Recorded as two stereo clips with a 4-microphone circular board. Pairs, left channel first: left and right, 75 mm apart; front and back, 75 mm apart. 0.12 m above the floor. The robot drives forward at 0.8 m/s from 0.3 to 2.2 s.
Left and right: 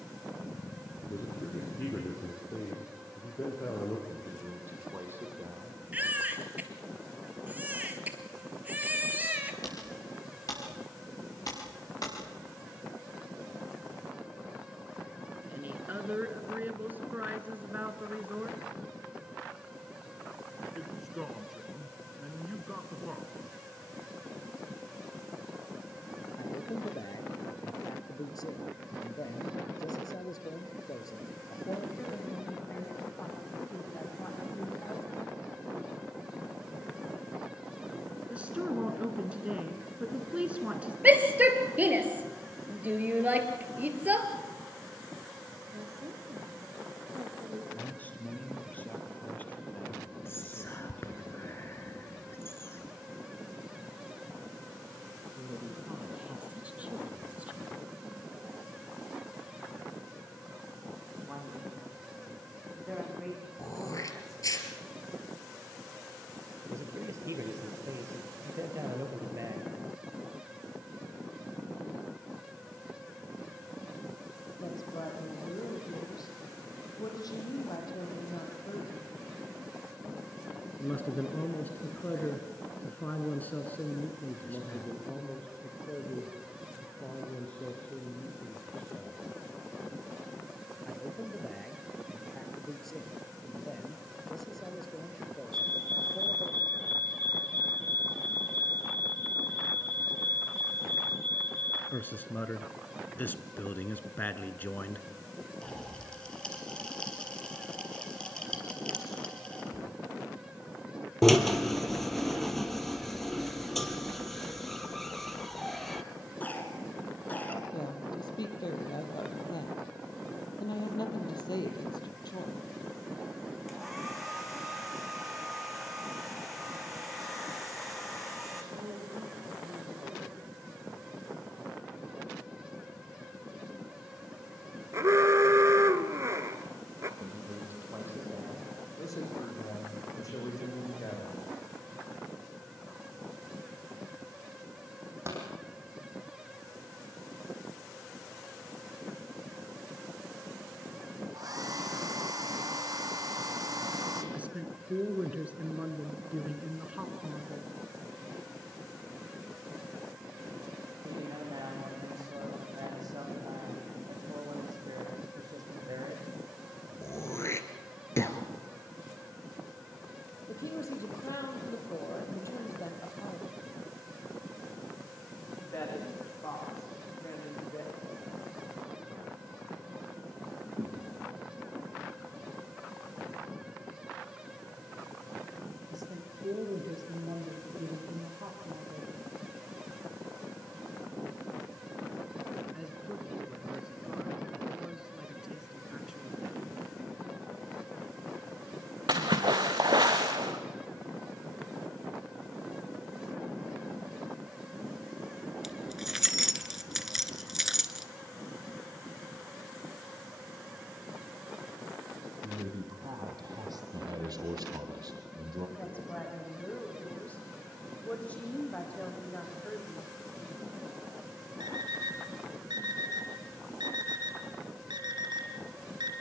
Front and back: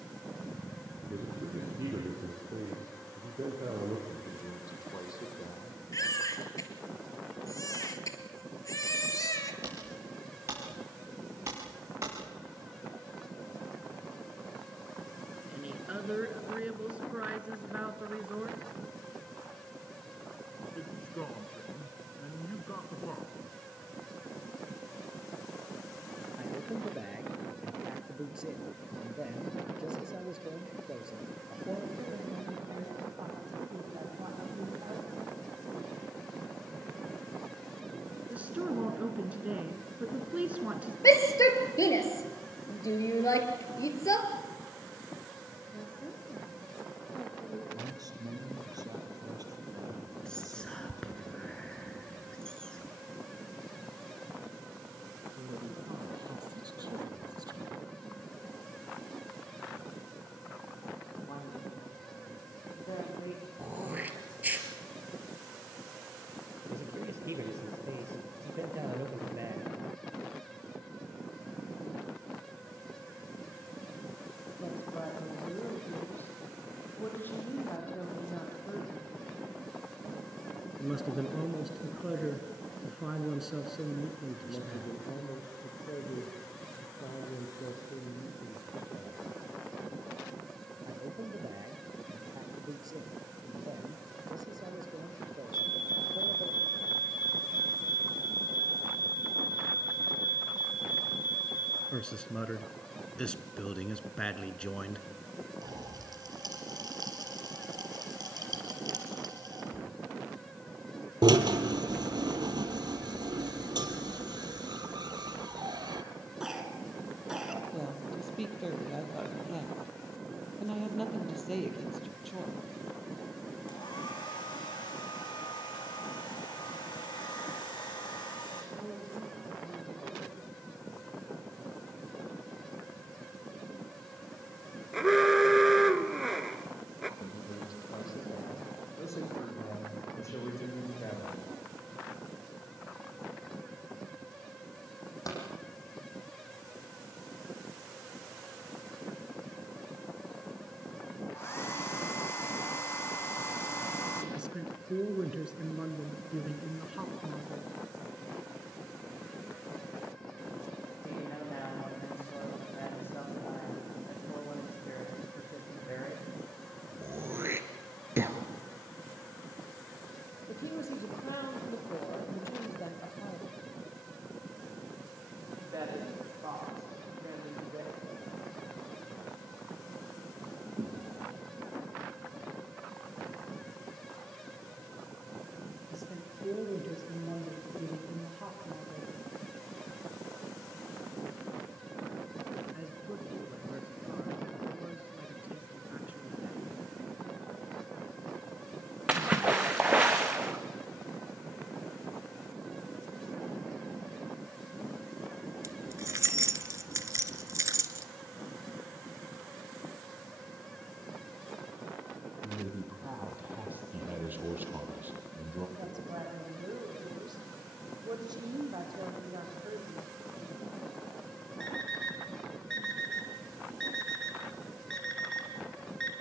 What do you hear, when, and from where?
1.0 s a man speaking: 130° left, 3 m; by 4.0 s 145° left, 3.5 m
4.1 s a man speaking: 30° right, 5 m
5.9 s a baby crying: 30° right, 2 m
9.6 s typing on a keyboard: 130° left, 6 m
15.5 s a woman speaking: 125° right, 1.3 m
20.8 s a man speaking: 10° right, 1.1 m
26.4 s a man speaking: 105° left, 2 m
32.0 s a woman speaking: 140° left, 9.5 m
38.3 s a woman speaking: 140° right, 1.6 m
41.0 s a shout: 30° right, 3 m
45.7 s a woman speaking: 70° right, 2 m
47.7 s a man speaking: 155° left, 3.5 m
50.2 s whispering: 70° left, 1.4 m
55.4 s a woman speaking: 160° right, 3 m
61.2 s a man speaking: 5° right, 8 m
63.6 s throat clearing: 115° left, 3 m
66.7 s a man speaking: 135° right, 3 m
74.6 s a woman speaking: 65° left, 4.5 m
80.8 s a man speaking: 100° left, 1.6 m
84.4 s a man speaking: 20° left, 3 m
90.8 s a man speaking: 175° left, 2.5 m
95.5 s a fire alarm: 20° left, 6 m
101.9 s a man speaking: 65° left, 1.2 m
105.6 s a pop: 165° left, 3.5 m
111.2 s a drill: 175° left, 1.8 m
116.4 s a cough: 110° left, 1.8 m
117.7 s a woman speaking: 90° left, 3 m
123.7 s a hair dryer: 5° right, 3.5 m
128.7 s a woman speaking: 65° right, 9 m
134.9 s an alarm: 90° right, 1.1 m
137.2 s a man speaking: 30° right, 4.5 m
139.0 s a man speaking: 50° left, 7 m
145.2 s a pop: 35° right, 5.5 m
151.3 s a hair dryer: 55° right, 2.5 m
154.3 s a woman speaking: 120° right, 1.4 m
161.0 s a man speaking: 60° right, 6 m
167.0 s throat clearing: 130° left, 1.9 m
170.5 s a woman speaking: 45° left, 3.5 m
175.6 s a woman speaking: 135° left, 9 m
180.8 s a thud: 135° right, 4 m
185.9 s a woman speaking: 90° right, 3.5 m
192.7 s a man speaking: 155° right, 1.3 m
199.1 s a splash: 105° right, 2.5 m
205.6 s keys jangling: 175° right, 1.2 m
212.4 s a woman speaking: 115° right, 4 m
213.9 s a man speaking: 115° right, 4 m
215.8 s a woman speaking: 160° left, 6 m
221.6 s an alarm clock: 80° right, 2.5 m